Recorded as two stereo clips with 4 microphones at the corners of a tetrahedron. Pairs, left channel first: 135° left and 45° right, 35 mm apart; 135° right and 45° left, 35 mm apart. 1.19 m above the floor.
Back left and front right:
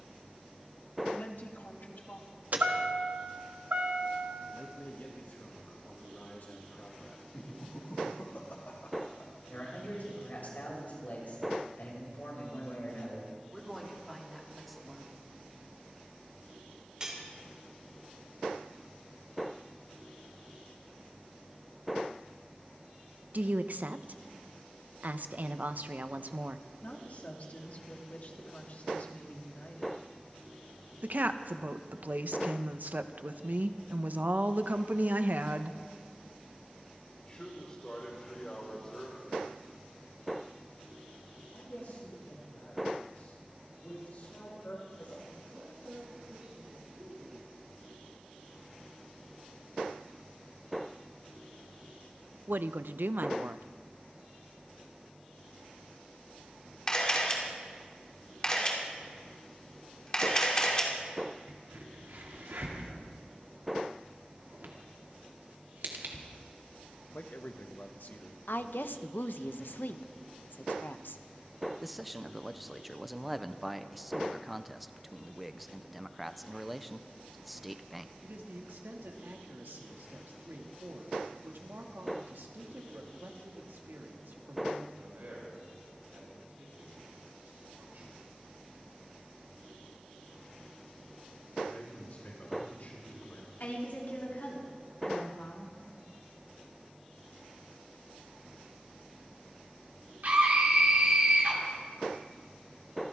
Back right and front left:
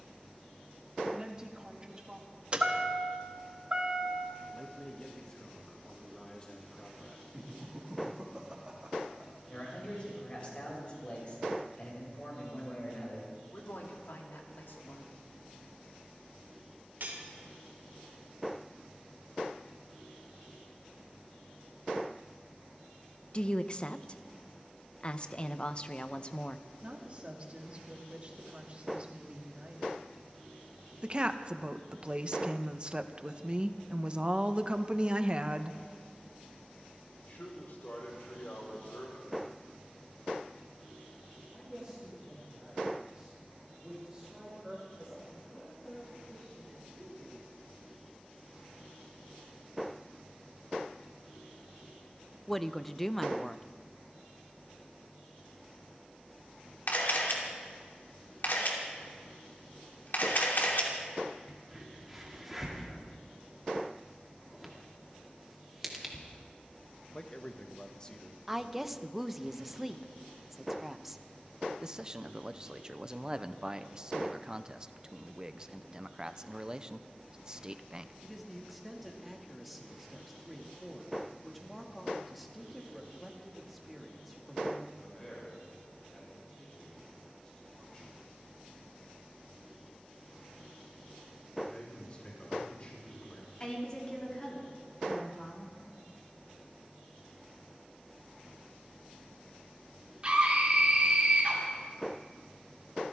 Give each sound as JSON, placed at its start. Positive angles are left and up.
{"t": 1.1, "sound": "a woman speaking", "azimuth_deg": 110, "distance_m": 2.0}
{"t": 2.5, "sound": "a chime", "azimuth_deg": -10, "distance_m": 1.4}
{"t": 4.5, "sound": "a man speaking", "azimuth_deg": 165, "distance_m": 2.0}
{"t": 7.3, "sound": "laughter", "azimuth_deg": 105, "distance_m": 1.9}
{"t": 9.5, "sound": "a man speaking", "azimuth_deg": 170, "distance_m": 6.0}
{"t": 13.5, "sound": "a woman speaking", "azimuth_deg": -135, "distance_m": 2.5}
{"t": 17.0, "sound": "cutlery clinking", "azimuth_deg": 20, "distance_m": 3.0}
{"t": 23.3, "sound": "a woman speaking", "azimuth_deg": -75, "distance_m": 0.8}
{"t": 26.8, "sound": "a woman speaking", "azimuth_deg": 95, "distance_m": 2.5}
{"t": 31.0, "sound": "a woman speaking", "azimuth_deg": -15, "distance_m": 0.9}
{"t": 37.2, "sound": "a man speaking", "azimuth_deg": -160, "distance_m": 4.5}
{"t": 41.5, "sound": "a man speaking", "azimuth_deg": 120, "distance_m": 4.5}
{"t": 45.5, "sound": "a woman speaking", "azimuth_deg": -80, "distance_m": 8.0}
{"t": 52.5, "sound": "a woman speaking", "azimuth_deg": -55, "distance_m": 0.5}
{"t": 56.9, "sound": "a camera shutter", "azimuth_deg": -160, "distance_m": 2.5}
{"t": 61.5, "sound": "a crack", "azimuth_deg": -40, "distance_m": 2.5}
{"t": 67.1, "sound": "a man speaking", "azimuth_deg": 155, "distance_m": 1.3}
{"t": 68.5, "sound": "a woman speaking", "azimuth_deg": 125, "distance_m": 0.8}
{"t": 71.8, "sound": "a man speaking", "azimuth_deg": 35, "distance_m": 0.6}
{"t": 78.2, "sound": "a man speaking", "azimuth_deg": -45, "distance_m": 2.0}
{"t": 85.0, "sound": "a man speaking", "azimuth_deg": -65, "distance_m": 8.0}
{"t": 91.7, "sound": "a man speaking", "azimuth_deg": 170, "distance_m": 4.0}
{"t": 93.6, "sound": "a woman speaking", "azimuth_deg": 160, "distance_m": 3.5}
{"t": 100.2, "sound": "a scream", "azimuth_deg": -15, "distance_m": 3.0}